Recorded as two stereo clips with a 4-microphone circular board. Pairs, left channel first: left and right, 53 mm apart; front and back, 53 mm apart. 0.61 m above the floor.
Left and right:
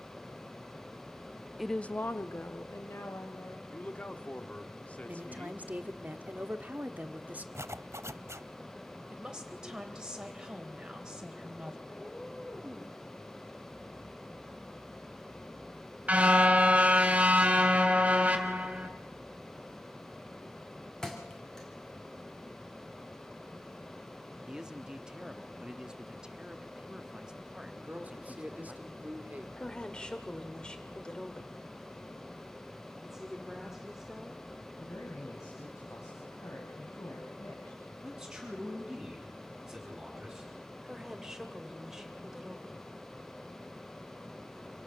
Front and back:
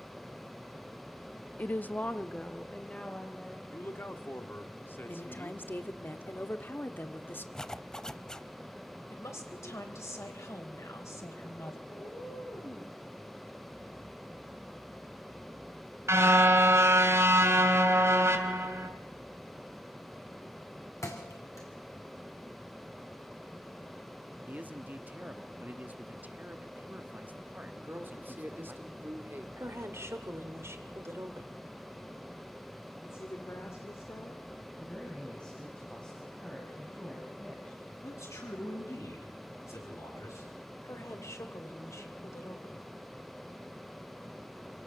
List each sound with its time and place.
1.6 s a woman speaking: 5° right, 0.6 m; by 3.6 s 70° left, 3 m
3.7 s a man speaking: 35° left, 1.4 m
5.1 s a woman speaking: 35° right, 1.4 m
7.5 s a zipper: 75° right, 0.7 m
9.1 s a woman speaking: 15° right, 3.5 m
11.9 s a cat meowing: straight ahead, 9.5 m
16.1 s a car horn: 150° right, 2.5 m
21.0 s a thud: 10° left, 3 m
24.5 s a man speaking: 155° right, 1.0 m
27.8 s a man speaking: 140° right, 2 m
29.6 s a woman speaking: 160° left, 2.5 m
33.0 s a woman speaking: 10° right, 2 m
34.8 s a man speaking: 70° left, 4 m
38.0 s a man speaking: 10° right, 7.5 m
40.8 s a woman speaking: 10° right, 3 m